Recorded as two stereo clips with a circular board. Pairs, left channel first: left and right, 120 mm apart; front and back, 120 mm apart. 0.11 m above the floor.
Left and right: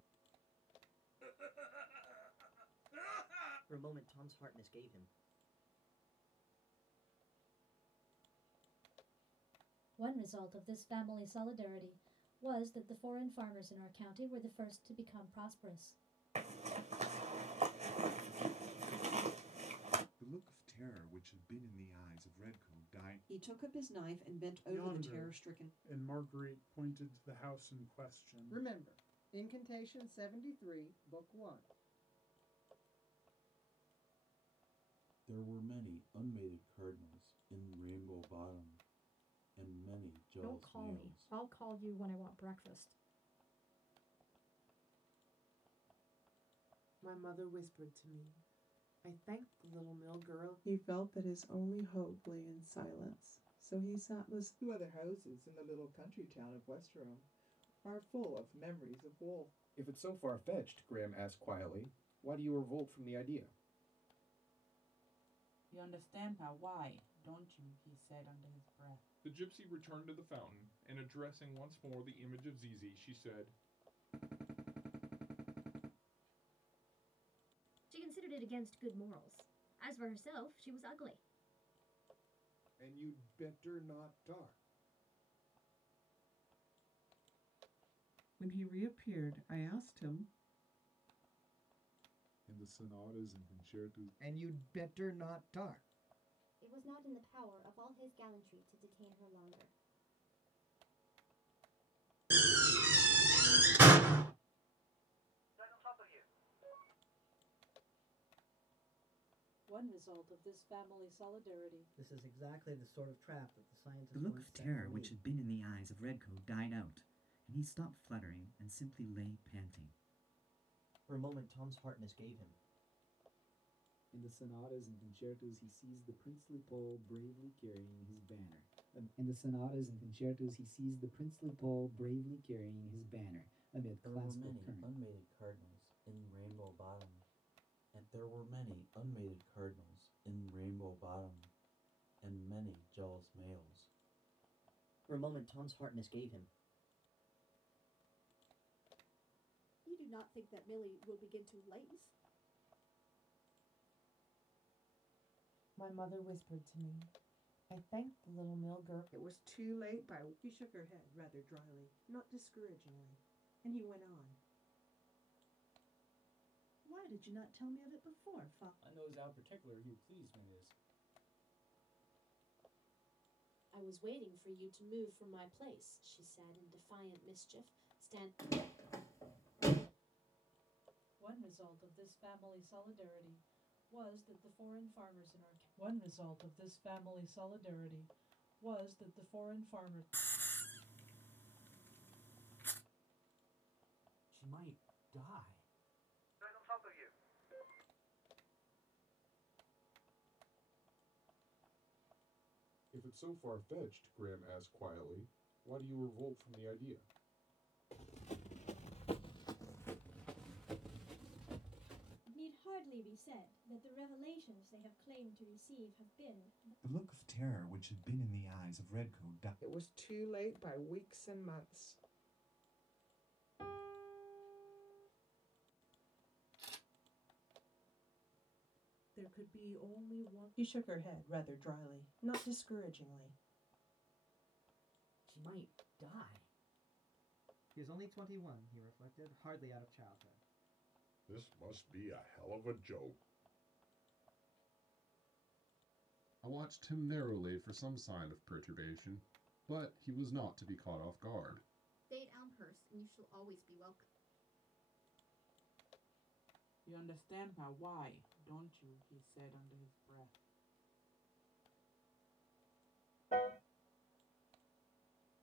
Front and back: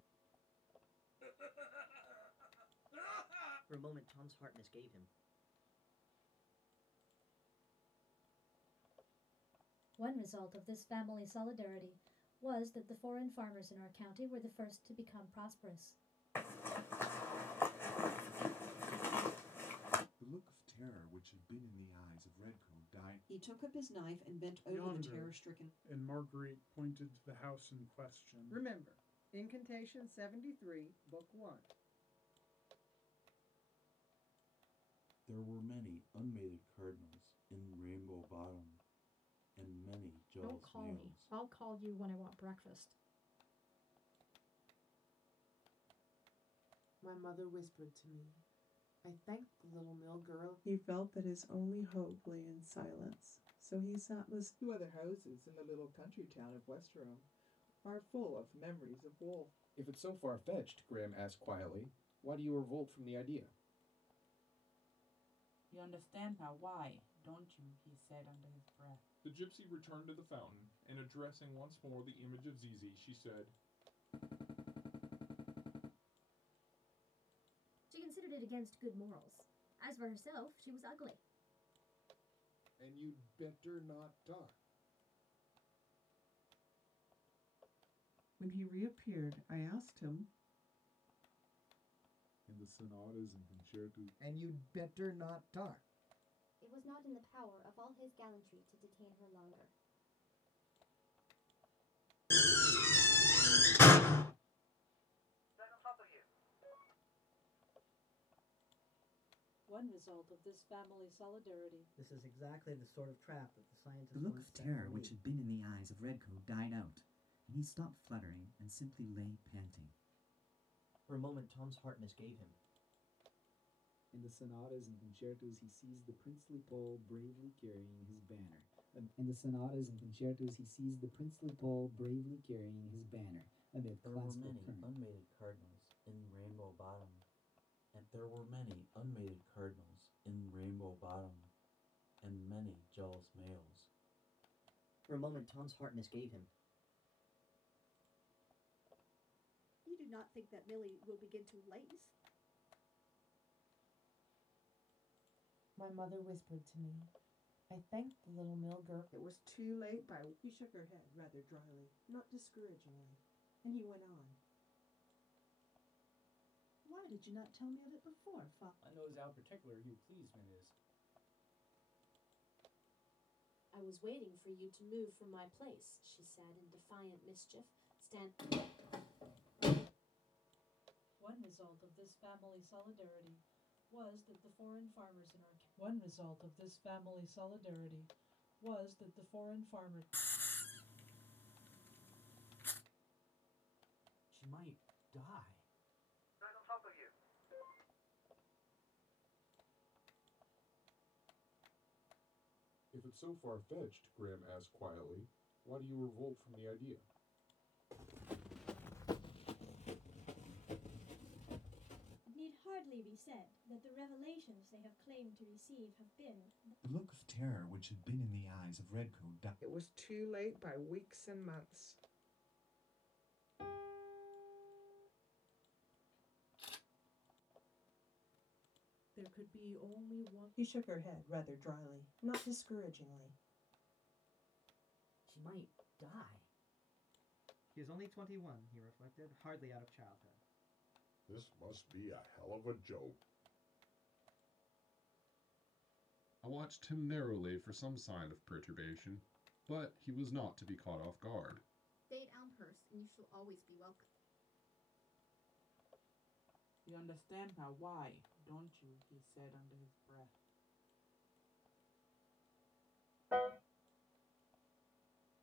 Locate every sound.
1.2 s laughter: 5° right, 2.5 m; by 3.6 s 5° left, 1.6 m
3.7 s a man speaking: 80° left, 1.3 m
10.0 s a woman speaking: 50° right, 2.5 m
16.4 s a zipper: 70° right, 1.0 m
20.2 s a man speaking: 10° left, 1.4 m
23.3 s a woman speaking: 10° right, 2.5 m
24.7 s a man speaking: 55° left, 1.2 m
28.5 s a woman speaking: 65° left, 1.4 m
35.3 s a man speaking: 65° right, 2.5 m
40.4 s a woman speaking: 110° left, 1.1 m
47.0 s a woman speaking: 30° right, 1.3 m
50.6 s a woman speaking: 55° left, 2 m
54.6 s a woman speaking: 10° left, 2 m
59.8 s a man speaking: 20° left, 2 m
65.7 s a woman speaking: 25° right, 3.5 m
69.2 s a man speaking: 15° right, 1.9 m
74.1 s a gunshot: 10° right, 0.9 m
77.9 s a woman speaking: 165° left, 1.2 m
82.8 s a man speaking: 30° left, 2.5 m
88.4 s a woman speaking: 145° left, 1.3 m
92.5 s a man speaking: 5° left, 1.1 m
94.2 s a man speaking: 170° left, 1.1 m
96.6 s a woman speaking: 45° right, 2 m
102.3 s a door slam: 40° right, 1.2 m
105.6 s a man speaking: 40° right, 2 m
109.7 s a woman speaking: 20° right, 3 m
112.0 s a man speaking: 50° right, 1.7 m
114.1 s a man speaking: 155° left, 1.5 m
121.1 s a man speaking: 30° right, 3 m
124.1 s a man speaking: 50° left, 1.9 m
129.2 s a man speaking: 10° right, 2.5 m
134.0 s a man speaking: 40° right, 3 m
138.1 s a man speaking: 35° right, 3 m
145.1 s a man speaking: 50° left, 2.5 m
149.9 s a woman speaking: 80° left, 1.6 m
155.8 s a woman speaking: 120° left, 1.6 m
159.1 s a woman speaking: 5° right, 1.4 m
160.4 s a woman speaking: 10° right, 1.4 m
166.8 s a woman speaking: 30° right, 1.7 m
168.8 s a man speaking: 50° right, 2.5 m
173.7 s a woman speaking: 40° right, 3 m
178.4 s a door slam: 35° left, 1.7 m
181.2 s a woman speaking: 15° right, 3 m
185.8 s a woman speaking: 10° right, 3 m
190.1 s a hiss: 45° left, 0.8 m
194.3 s a man speaking: 20° right, 3.5 m
196.4 s a man speaking: 15° right, 1.3 m
202.9 s a man speaking: 25° right, 3 m
207.9 s running footsteps: 115° left, 1.1 m; by 212.2 s 10° right, 2.5 m
212.3 s a woman speaking: 55° left, 2 m
216.8 s a man speaking: 35° left, 2.5 m
219.6 s a woman speaking: 95° left, 1.6 m
223.6 s a piano: 50° left, 2 m
226.6 s a camera shutter: 30° right, 3 m
229.2 s a woman speaking: 55° left, 1.5 m
230.6 s a woman speaking: 60° left, 2 m
232.3 s a snare drum: 95° left, 1.6 m
235.3 s a man speaking: 50° right, 2.5 m
237.8 s a man speaking: 85° right, 1.5 m
241.3 s a man speaking: 15° right, 2 m
246.4 s a man speaking: 90° right, 1.2 m
252.1 s a woman speaking: 45° right, 1.6 m
256.9 s a woman speaking: 50° left, 2 m
263.3 s a piano: 105° left, 0.9 m